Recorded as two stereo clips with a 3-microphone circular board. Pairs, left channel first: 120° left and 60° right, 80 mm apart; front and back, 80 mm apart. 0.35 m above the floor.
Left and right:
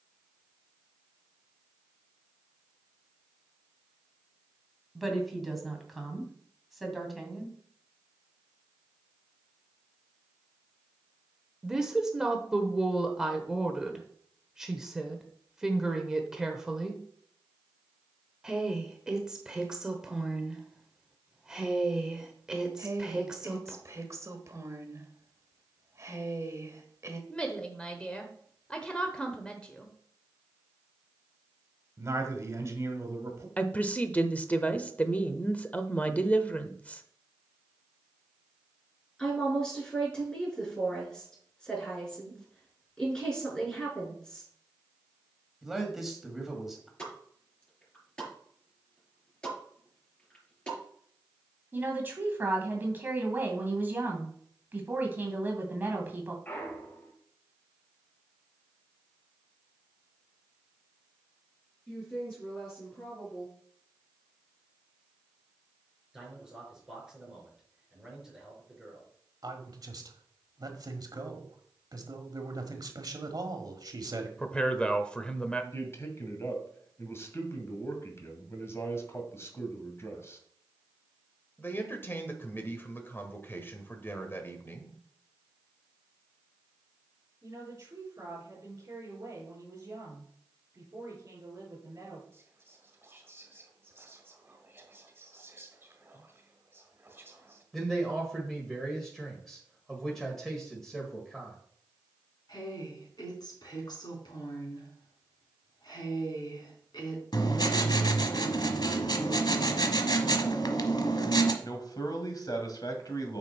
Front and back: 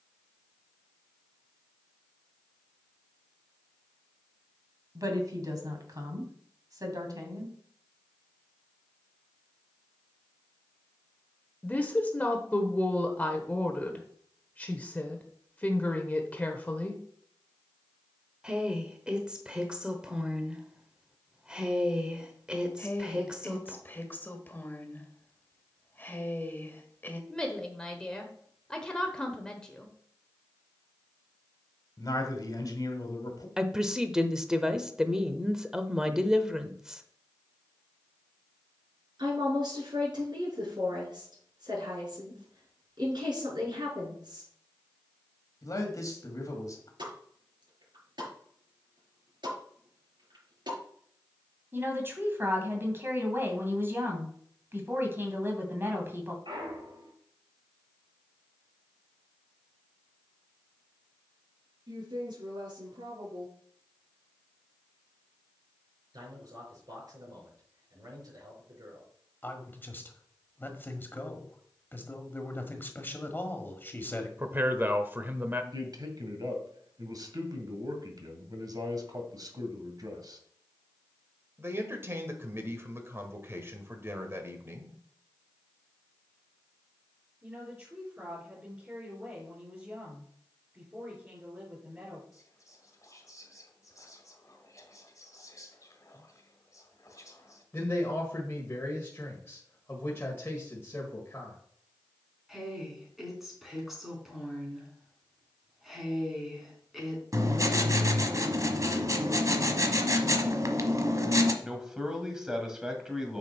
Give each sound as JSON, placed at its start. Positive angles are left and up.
{"t": 5.0, "sound": "a woman speaking", "azimuth_deg": -150, "distance_m": 2.5}
{"t": 11.6, "sound": "a woman speaking", "azimuth_deg": 10, "distance_m": 1.1}
{"t": 18.4, "sound": "a woman speaking", "azimuth_deg": -125, "distance_m": 1.1}
{"t": 22.8, "sound": "a woman speaking", "azimuth_deg": -50, "distance_m": 1.5}
{"t": 27.3, "sound": "a woman speaking", "azimuth_deg": 65, "distance_m": 1.1}
{"t": 32.0, "sound": "a man speaking", "azimuth_deg": -15, "distance_m": 1.6}
{"t": 33.6, "sound": "a woman speaking", "azimuth_deg": 115, "distance_m": 0.8}
{"t": 39.2, "sound": "a woman speaking", "azimuth_deg": -160, "distance_m": 6.0}
{"t": 45.6, "sound": "a man speaking", "azimuth_deg": 25, "distance_m": 1.8}
{"t": 47.0, "sound": "a pop", "azimuth_deg": -160, "distance_m": 5.5}
{"t": 51.7, "sound": "a woman speaking", "azimuth_deg": -125, "distance_m": 2.5}
{"t": 56.5, "sound": "a clunk", "azimuth_deg": -170, "distance_m": 4.5}
{"t": 61.9, "sound": "a woman speaking", "azimuth_deg": -160, "distance_m": 4.0}
{"t": 66.1, "sound": "a man speaking", "azimuth_deg": -145, "distance_m": 5.5}
{"t": 69.4, "sound": "a man speaking", "azimuth_deg": -60, "distance_m": 1.5}
{"t": 74.4, "sound": "a man speaking", "azimuth_deg": 180, "distance_m": 1.0}
{"t": 75.7, "sound": "a man speaking", "azimuth_deg": 170, "distance_m": 2.0}
{"t": 81.6, "sound": "a man speaking", "azimuth_deg": 155, "distance_m": 1.6}
{"t": 87.4, "sound": "a woman speaking", "azimuth_deg": -110, "distance_m": 4.0}
{"t": 92.3, "sound": "whispering", "azimuth_deg": -15, "distance_m": 2.0}
{"t": 97.7, "sound": "a man speaking", "azimuth_deg": 35, "distance_m": 1.8}
{"t": 102.5, "sound": "a woman speaking", "azimuth_deg": 95, "distance_m": 4.0}
{"t": 107.3, "sound": "writing", "azimuth_deg": 140, "distance_m": 1.2}
{"t": 111.6, "sound": "a man speaking", "azimuth_deg": 100, "distance_m": 2.0}